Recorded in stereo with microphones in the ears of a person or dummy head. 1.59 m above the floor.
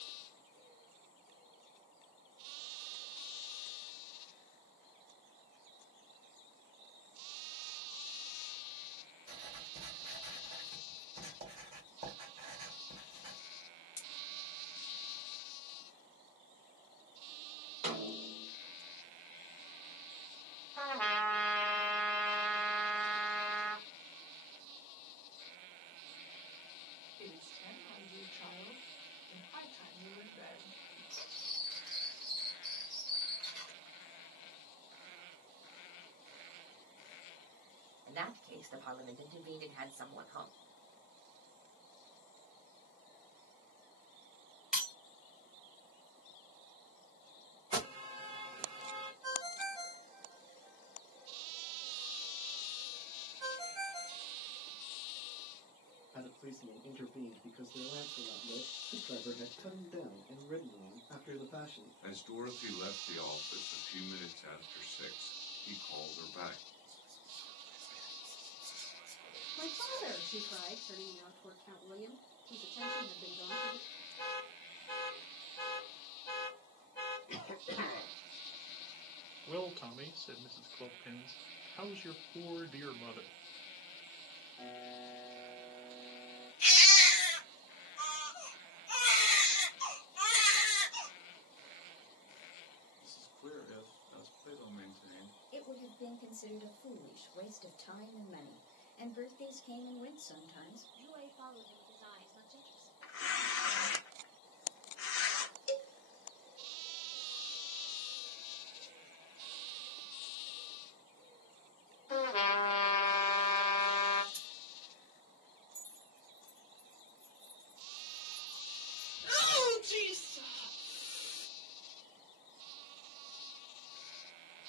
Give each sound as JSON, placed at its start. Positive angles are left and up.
{"t": 9.3, "sound": "writing", "side_deg": -35, "distance_m": 1.6}
{"t": 14.0, "sound": "a pop", "side_deg": 10, "distance_m": 0.7}
{"t": 17.8, "sound": "a snare drum", "side_deg": -35, "distance_m": 0.8}
{"t": 20.8, "sound": "a trumpet", "side_deg": 5, "distance_m": 1.0}
{"t": 27.2, "sound": "a woman speaking", "side_deg": 10, "distance_m": 1.6}
{"t": 31.1, "sound": "cutlery clinking", "side_deg": -5, "distance_m": 1.6}
{"t": 38.1, "sound": "a woman speaking", "side_deg": -65, "distance_m": 0.9}
{"t": 44.7, "sound": "breaking glass", "side_deg": -10, "distance_m": 1.7}
{"t": 47.7, "sound": "an alarm", "side_deg": -35, "distance_m": 1.5}
{"t": 49.2, "sound": "a ringtone", "side_deg": -30, "distance_m": 1.4}
{"t": 56.1, "sound": "a man speaking", "side_deg": 0, "distance_m": 0.9}
{"t": 62.0, "sound": "a man speaking", "side_deg": 60, "distance_m": 0.6}
{"t": 66.9, "sound": "whispering", "side_deg": -70, "distance_m": 0.6}
{"t": 69.6, "sound": "a woman speaking", "side_deg": 10, "distance_m": 0.6}
{"t": 72.8, "sound": "an alarm", "side_deg": 15, "distance_m": 1.8}
{"t": 77.3, "sound": "a cough", "side_deg": 30, "distance_m": 1.3}
{"t": 79.5, "sound": "a man speaking", "side_deg": -5, "distance_m": 0.6}
{"t": 84.6, "sound": "a piano", "side_deg": 5, "distance_m": 1.1}
{"t": 86.6, "sound": "a baby crying", "side_deg": 35, "distance_m": 1.1}
{"t": 93.0, "sound": "a man speaking", "side_deg": 75, "distance_m": 0.8}
{"t": 95.5, "sound": "a woman speaking", "side_deg": 45, "distance_m": 0.8}
{"t": 101.0, "sound": "a woman speaking", "side_deg": -35, "distance_m": 0.7}
{"t": 103.0, "sound": "tearing paper", "side_deg": 65, "distance_m": 0.5}
{"t": 105.7, "sound": "a cowbell", "side_deg": 70, "distance_m": 0.5}
{"t": 112.1, "sound": "a trumpet", "side_deg": 40, "distance_m": 0.6}
{"t": 114.3, "sound": "scissors", "side_deg": -35, "distance_m": 1.9}
{"t": 115.7, "sound": "keys jangling", "side_deg": -15, "distance_m": 0.9}
{"t": 119.2, "sound": "a shout", "side_deg": 25, "distance_m": 1.4}